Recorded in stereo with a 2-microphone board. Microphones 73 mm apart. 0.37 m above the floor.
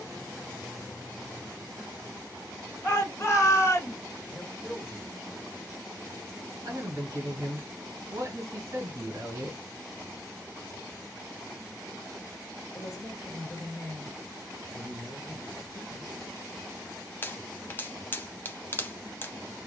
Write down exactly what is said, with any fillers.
Fun, fun! I haven't been giving him. What has he said to you, Elliot? It was nothing but a man.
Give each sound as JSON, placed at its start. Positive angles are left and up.
{"t": 2.8, "sound": "a shout", "side_deg": 30, "distance_m": 1.7}
{"t": 4.3, "sound": "a man speaking", "side_deg": 15, "distance_m": 0.8}
{"t": 6.6, "sound": "a man speaking", "side_deg": -35, "distance_m": 2.0}
{"t": 12.7, "sound": "a woman speaking", "side_deg": 35, "distance_m": 1.3}
{"t": 14.8, "sound": "a man speaking", "side_deg": -40, "distance_m": 3.0}
{"t": 17.2, "sound": "a pop", "side_deg": 25, "distance_m": 0.5}